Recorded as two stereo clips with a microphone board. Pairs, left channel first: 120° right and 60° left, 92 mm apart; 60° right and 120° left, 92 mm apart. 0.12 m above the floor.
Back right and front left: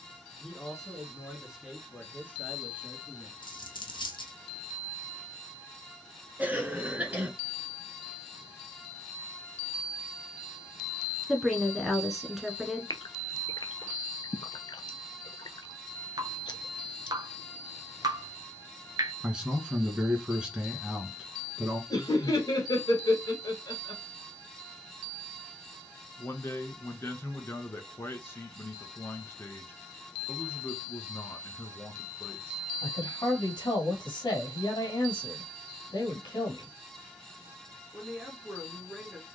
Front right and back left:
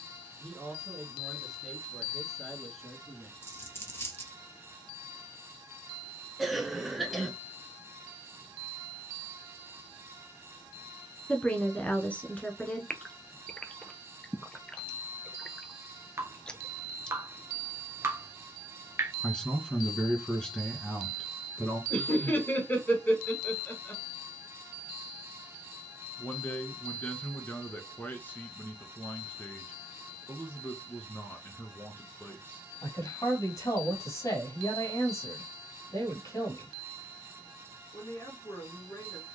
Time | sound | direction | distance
0.4 | a man speaking | 165° left | 1.7 m
3.4 | a dropped coin | 120° right | 1.0 m
6.4 | a cough | 30° left | 1.1 m
11.3 | a woman speaking | 25° right | 1.1 m
12.9 | a gasp | 140° right | 0.5 m
16.2 | dripping | 70° left | 1.0 m
19.2 | a man speaking | straight ahead | 1.4 m
21.9 | laughter | 120° right | 1.8 m
26.2 | a man speaking | 100° right | 1.2 m
32.8 | a man speaking | 95° right | 2.5 m
37.9 | a woman speaking | 25° right | 2 m